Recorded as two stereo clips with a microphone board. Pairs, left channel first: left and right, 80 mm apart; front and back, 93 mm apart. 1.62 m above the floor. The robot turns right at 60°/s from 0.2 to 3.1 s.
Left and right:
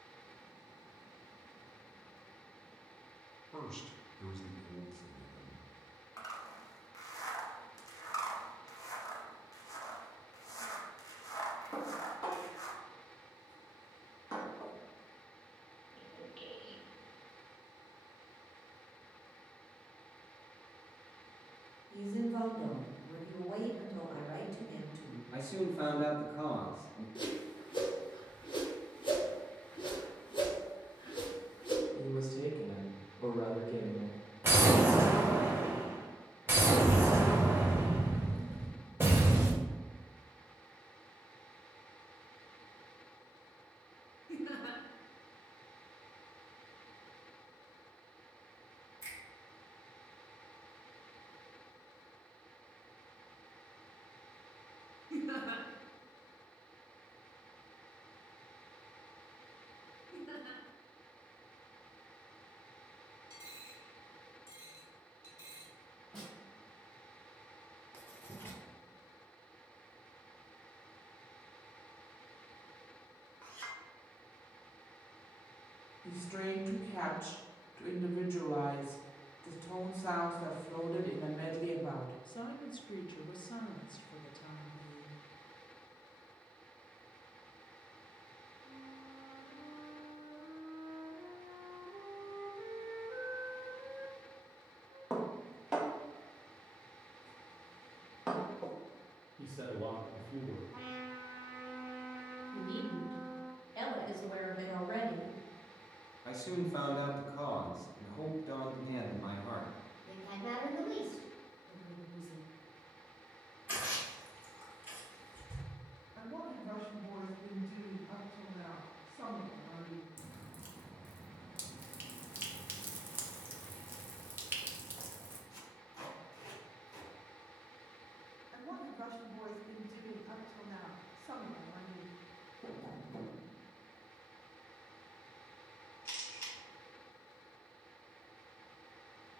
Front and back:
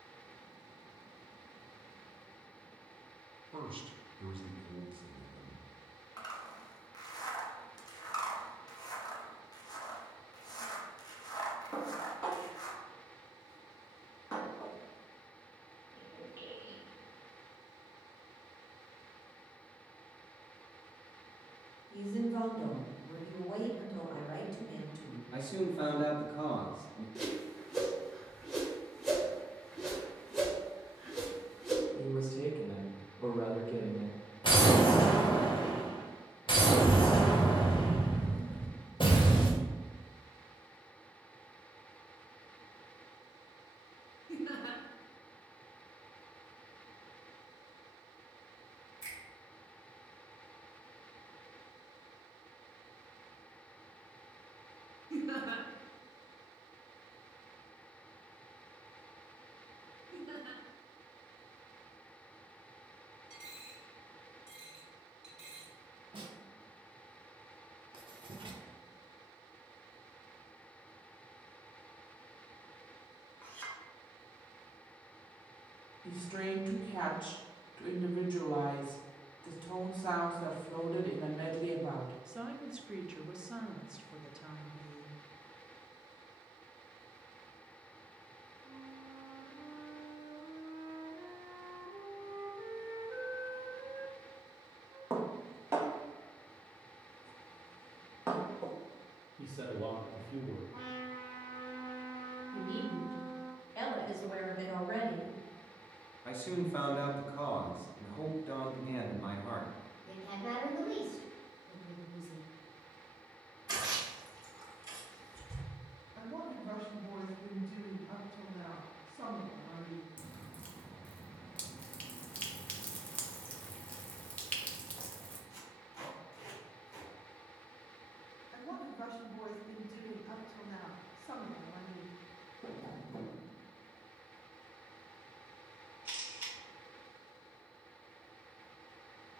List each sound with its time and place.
3.5 s a man speaking: 175° left, 0.6 m
6.2 s a zipper: 45° left, 0.7 m
11.7 s dishes clattering: 55° left, 1.9 m
15.9 s a squeak: 165° left, 0.6 m
21.9 s a woman speaking: 45° left, 1.5 m
25.3 s a man speaking: 30° left, 1.4 m
27.1 s a whoosh: 85° left, 0.8 m
31.9 s a man speaking: 65° left, 1.6 m
34.4 s an explosion: 25° right, 0.8 m
44.3 s laughter: 45° left, 1.0 m
49.0 s a finger snap: 45° left, 1.5 m
55.1 s laughter: 135° right, 0.9 m
60.1 s laughter: straight behind, 1.0 m
63.3 s a dropped coin: 105° right, 1.5 m
66.1 s a snare drum: 175° left, 1.3 m
67.9 s writing: 155° left, 0.7 m
73.4 s a clink: 50° left, 0.8 m
76.0 s a woman speaking: 30° left, 1.3 m
82.2 s a woman speaking: 100° left, 0.5 m
88.6 s a flute: 125° right, 0.9 m
95.1 s dishes clattering: 160° right, 0.7 m
99.4 s a man speaking: 140° right, 0.7 m
100.7 s a trumpet: 160° right, 0.7 m
102.5 s a woman speaking: 60° left, 1.4 m
106.2 s a man speaking: 65° left, 0.7 m
110.0 s a woman speaking: 60° left, 1.3 m
113.7 s a splash: 150° right, 1.2 m
116.2 s a woman speaking: 135° right, 0.9 m
120.2 s dripping: 55° right, 0.6 m
125.5 s tape being pulled: 55° left, 1.2 m
128.5 s a woman speaking: 45° right, 0.8 m
132.6 s tapping: 60° left, 1.6 m
136.1 s a camera shutter: 125° left, 1.0 m